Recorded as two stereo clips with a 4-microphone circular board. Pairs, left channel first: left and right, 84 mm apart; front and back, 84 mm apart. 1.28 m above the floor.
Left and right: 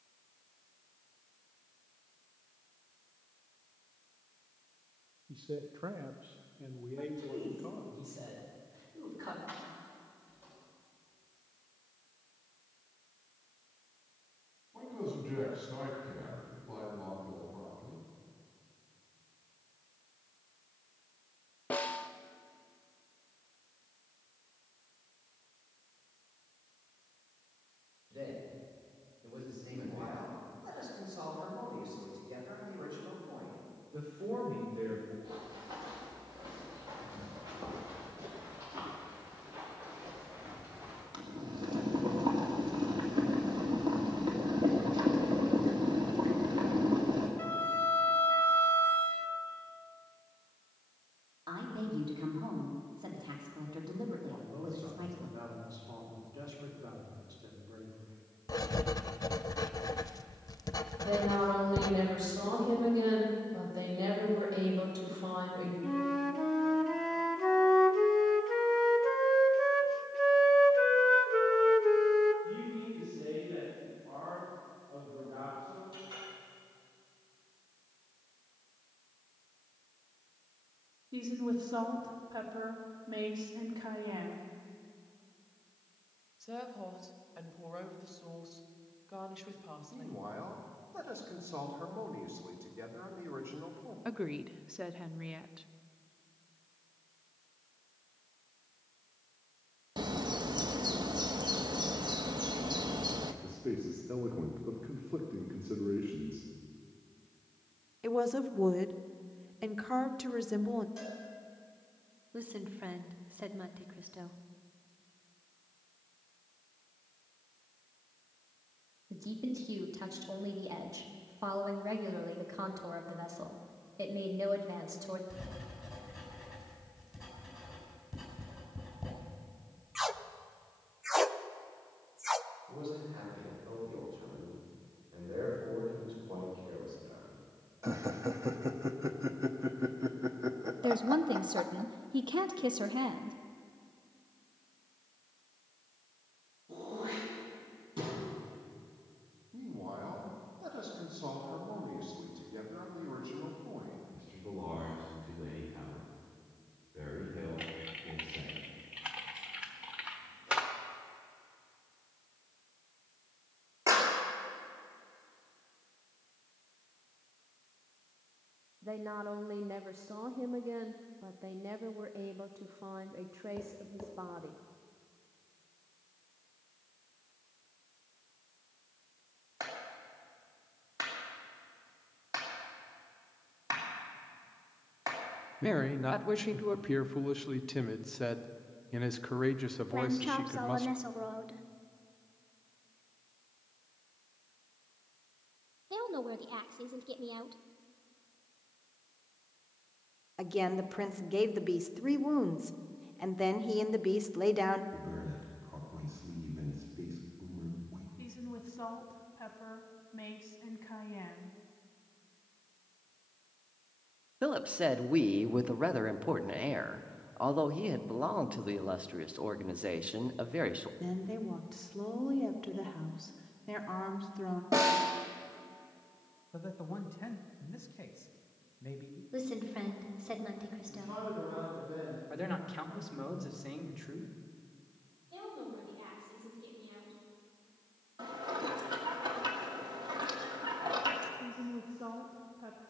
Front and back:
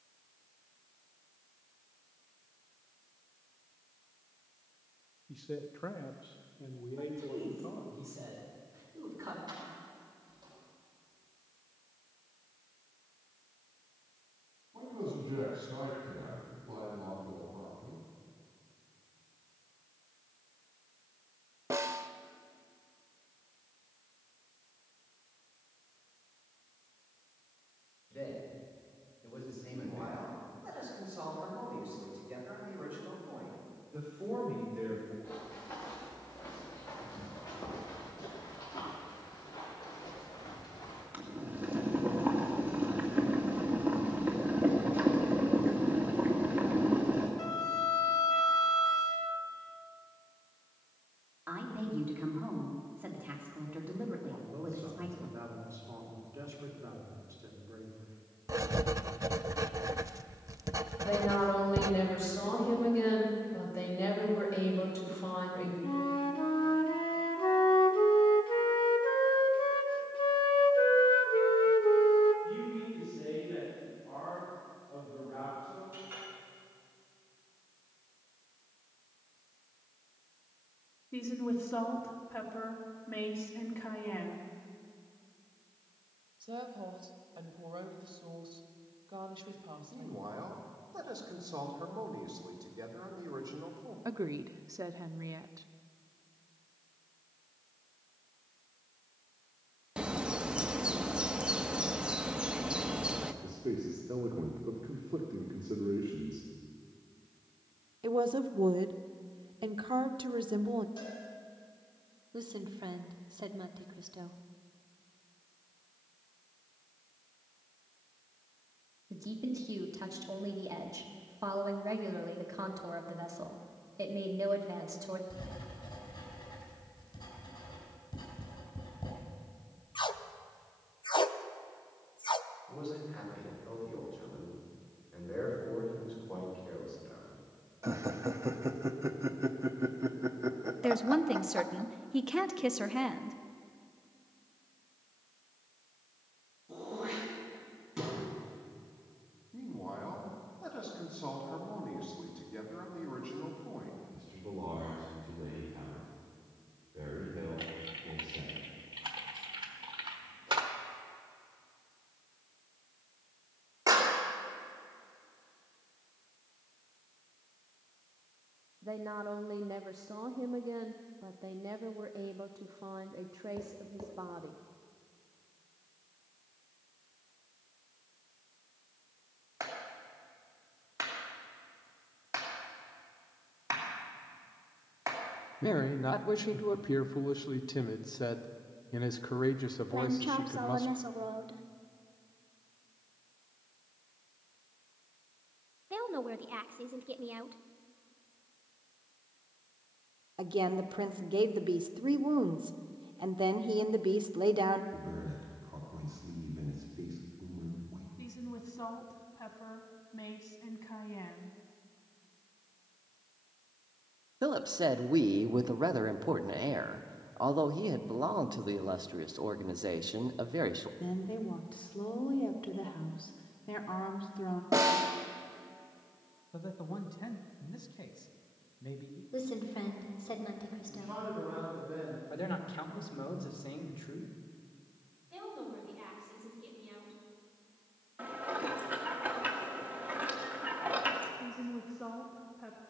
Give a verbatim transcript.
He set traps, and we What ate do what we these? caught. He said. Ooh, cut. Why doesn't Jack snipe Cat and buy him off all profit? Today. It was the same affair. Well, let us consult harmoniously together on the original coin. The forming, therefore, I beg you to come home, said the tax collector deliberately. On both sides, spiteful... the balance hung with desperate valiance and bravery. They not only never saw him again, but they never were able to find a... Do you mean to say that the Ark of the Rhapsody... Season with salt, pepper, mace, and cayenne. Serve hot and pour over the sauce. Garnish with parsley. Meanwhile, let us consult harmoniously together on the original coin. Agreed, said Henriette. His face is eloquent of conflicting considerations. It was of wood, and carved to resemble a... Listen, friend, said Monte Cristo. The deepened hue touched only the edge, following regularly the contour of the vessel. It made no advance toward... He wasn't happy to fill the alternative, and therefore he was quite careless about it. There's one thing certain, he can't kiss her hand. Meanwhile, let us consult harmoniously together on the original coin. Mister Villard to Lady Howard. Berry Hill will say. They not only never saw him again, but they never were able to find a trace of his body. Mary, not wishing to appear foolishly timid, said, in as courageous a voice as she could muster, "They'll know where the axe is and get me out." Again the prince gave the beast three wounds, and then he and the beast lay down. The bird caught my sleeve, and his face glimmered white. Season with salt, pepper, mace, and cayenne. Philip said we with a rather important air, although he had belonged to the illustrious organization a very short... Then they walked slowly up to the house, their arms thrown... So that the one-tenth, in this case, may be... Listen, friend, said Monte Cristo. Trotted around the bend. Are there not countless modes of saying the truth? They'll know where the axe is and get me out. Season with salt, pepper...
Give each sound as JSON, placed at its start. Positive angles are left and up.
{"t": 5.3, "sound": "a man speaking", "azimuth_deg": -95, "distance_m": 0.6}
{"t": 7.0, "sound": "a man speaking", "azimuth_deg": -125, "distance_m": 5.0}
{"t": 9.5, "sound": "keys jangling", "azimuth_deg": -150, "distance_m": 6.0}
{"t": 14.7, "sound": "a man speaking", "azimuth_deg": -165, "distance_m": 3.5}
{"t": 21.7, "sound": "a snare drum", "azimuth_deg": 155, "distance_m": 0.7}
{"t": 28.1, "sound": "a man speaking", "azimuth_deg": -50, "distance_m": 4.5}
{"t": 29.7, "sound": "a man speaking", "azimuth_deg": -110, "distance_m": 8.0}
{"t": 33.9, "sound": "a man speaking", "azimuth_deg": -105, "distance_m": 3.5}
{"t": 35.2, "sound": "running footsteps", "azimuth_deg": -55, "distance_m": 5.0}
{"t": 41.1, "sound": "boiling", "azimuth_deg": -110, "distance_m": 2.0}
{"t": 47.4, "sound": "a violin", "azimuth_deg": 30, "distance_m": 1.1}
{"t": 51.5, "sound": "a woman speaking", "azimuth_deg": -110, "distance_m": 3.0}
{"t": 54.3, "sound": "a man speaking", "azimuth_deg": -125, "distance_m": 4.0}
{"t": 58.5, "sound": "writing", "azimuth_deg": 130, "distance_m": 0.5}
{"t": 61.0, "sound": "a woman speaking", "azimuth_deg": -50, "distance_m": 5.5}
{"t": 65.8, "sound": "a flute", "azimuth_deg": 0, "distance_m": 1.1}
{"t": 72.4, "sound": "a man speaking", "azimuth_deg": -60, "distance_m": 8.0}
{"t": 75.9, "sound": "a clink", "azimuth_deg": -110, "distance_m": 8.0}
{"t": 81.1, "sound": "a woman speaking", "azimuth_deg": -60, "distance_m": 2.5}
{"t": 86.4, "sound": "a woman speaking", "azimuth_deg": -175, "distance_m": 1.4}
{"t": 89.9, "sound": "a man speaking", "azimuth_deg": -145, "distance_m": 2.0}
{"t": 94.0, "sound": "a woman speaking", "azimuth_deg": -165, "distance_m": 0.5}
{"t": 100.0, "sound": "a bird", "azimuth_deg": -105, "distance_m": 0.7}
{"t": 103.4, "sound": "a man speaking", "azimuth_deg": -150, "distance_m": 1.3}
{"t": 108.0, "sound": "a woman speaking", "azimuth_deg": -175, "distance_m": 0.7}
{"t": 111.0, "sound": "a cowbell", "azimuth_deg": -5, "distance_m": 5.0}
{"t": 112.3, "sound": "a woman speaking", "azimuth_deg": -160, "distance_m": 0.9}
{"t": 119.1, "sound": "a woman speaking", "azimuth_deg": -135, "distance_m": 1.4}
{"t": 125.3, "sound": "writing", "azimuth_deg": -5, "distance_m": 3.5}
{"t": 129.9, "sound": "tape being pulled", "azimuth_deg": -5, "distance_m": 0.5}
{"t": 132.7, "sound": "a man speaking", "azimuth_deg": -75, "distance_m": 6.5}
{"t": 137.8, "sound": "laughter", "azimuth_deg": -135, "distance_m": 1.0}
{"t": 140.8, "sound": "a woman speaking", "azimuth_deg": -95, "distance_m": 0.7}
{"t": 146.7, "sound": "throat clearing", "azimuth_deg": -95, "distance_m": 7.0}
{"t": 149.5, "sound": "a man speaking", "azimuth_deg": -75, "distance_m": 2.5}
{"t": 154.1, "sound": "a man speaking", "azimuth_deg": -140, "distance_m": 4.5}
{"t": 157.6, "sound": "typing on a keyboard", "azimuth_deg": -165, "distance_m": 1.2}
{"t": 163.9, "sound": "a clap", "azimuth_deg": -140, "distance_m": 2.5}
{"t": 168.8, "sound": "a woman speaking", "azimuth_deg": -140, "distance_m": 0.5}
{"t": 173.6, "sound": "tapping", "azimuth_deg": -175, "distance_m": 1.9}
{"t": 179.6, "sound": "a clap", "azimuth_deg": -130, "distance_m": 2.5}
{"t": 185.6, "sound": "a man speaking", "azimuth_deg": 5, "distance_m": 0.7}
{"t": 189.9, "sound": "a woman speaking", "azimuth_deg": -165, "distance_m": 0.8}
{"t": 195.9, "sound": "a woman speaking", "azimuth_deg": -115, "distance_m": 0.6}
{"t": 200.4, "sound": "a woman speaking", "azimuth_deg": -175, "distance_m": 0.7}
{"t": 204.9, "sound": "a man speaking", "azimuth_deg": -140, "distance_m": 2.5}
{"t": 208.2, "sound": "a woman speaking", "azimuth_deg": 30, "distance_m": 1.2}
{"t": 214.4, "sound": "a woman speaking", "azimuth_deg": -160, "distance_m": 0.6}
{"t": 221.0, "sound": "a woman speaking", "azimuth_deg": 0, "distance_m": 1.0}
{"t": 224.7, "sound": "a snare drum", "azimuth_deg": -135, "distance_m": 1.9}
{"t": 226.5, "sound": "a man speaking", "azimuth_deg": 30, "distance_m": 1.2}
{"t": 229.3, "sound": "a woman speaking", "azimuth_deg": -10, "distance_m": 2.0}
{"t": 230.9, "sound": "a man speaking", "azimuth_deg": -105, "distance_m": 8.0}
{"t": 232.3, "sound": "a man speaking", "azimuth_deg": -5, "distance_m": 1.8}
{"t": 235.3, "sound": "a woman speaking", "azimuth_deg": -100, "distance_m": 6.0}
{"t": 238.2, "sound": "dishes clattering", "azimuth_deg": -110, "distance_m": 1.3}
{"t": 241.4, "sound": "a woman speaking", "azimuth_deg": -85, "distance_m": 1.6}